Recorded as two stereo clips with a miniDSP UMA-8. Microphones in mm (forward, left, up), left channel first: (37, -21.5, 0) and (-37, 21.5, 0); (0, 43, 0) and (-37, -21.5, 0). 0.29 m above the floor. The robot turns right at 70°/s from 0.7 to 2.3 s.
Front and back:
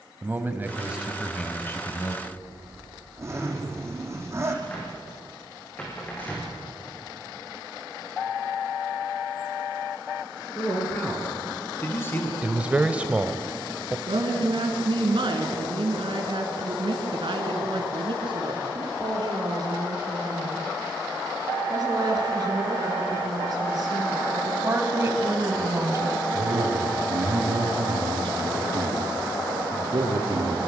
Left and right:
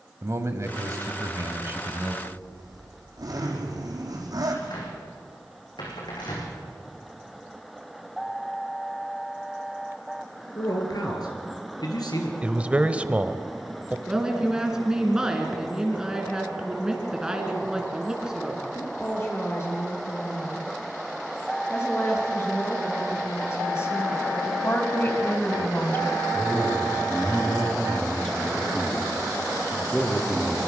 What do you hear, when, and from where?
0.2 s a man speaking: 150° right, 1.9 m; by 2.1 s 50° right, 1.9 m
2.2 s a zipper: 155° right, 5 m; by 4.5 s 150° right, 5 m
4.6 s a cupboard door: 45° left, 6 m
10.6 s a man speaking: 35° left, 5 m
12.4 s a man speaking: 160° right, 1.0 m
14.1 s a woman speaking: 160° left, 4 m
18.8 s a woman speaking: 110° left, 5 m
24.6 s a woman speaking: 110° left, 2 m
26.3 s a man speaking: 140° left, 5.5 m